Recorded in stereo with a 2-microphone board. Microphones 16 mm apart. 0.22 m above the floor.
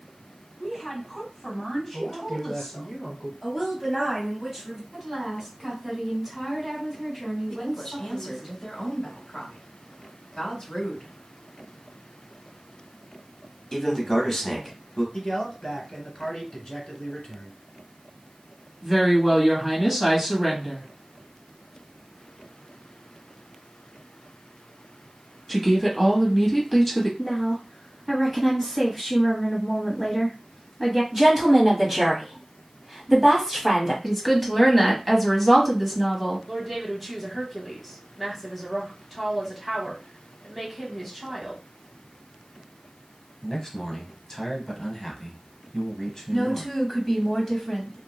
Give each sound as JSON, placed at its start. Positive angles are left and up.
{"t": 0.6, "sound": "a woman speaking", "side_deg": 15, "distance_m": 1.5}
{"t": 1.9, "sound": "a man speaking", "side_deg": -15, "distance_m": 1.8}
{"t": 3.4, "sound": "a woman speaking", "side_deg": -20, "distance_m": 1.4}
{"t": 4.9, "sound": "a woman speaking", "side_deg": -20, "distance_m": 1.9}
{"t": 7.5, "sound": "a woman speaking", "side_deg": 25, "distance_m": 1.4}
{"t": 13.7, "sound": "a man speaking", "side_deg": 25, "distance_m": 1.0}
{"t": 15.1, "sound": "a man speaking", "side_deg": 40, "distance_m": 1.5}
{"t": 18.8, "sound": "a woman speaking", "side_deg": 0, "distance_m": 1.0}
{"t": 25.5, "sound": "a woman speaking", "side_deg": 5, "distance_m": 1.1}
{"t": 27.2, "sound": "a woman speaking", "side_deg": 5, "distance_m": 1.1}
{"t": 31.1, "sound": "a woman speaking", "side_deg": -20, "distance_m": 1.1}
{"t": 34.0, "sound": "a woman speaking", "side_deg": 0, "distance_m": 1.1}
{"t": 36.5, "sound": "a woman speaking", "side_deg": -5, "distance_m": 1.3}
{"t": 43.4, "sound": "a man speaking", "side_deg": 25, "distance_m": 1.1}
{"t": 46.3, "sound": "a woman speaking", "side_deg": 20, "distance_m": 1.1}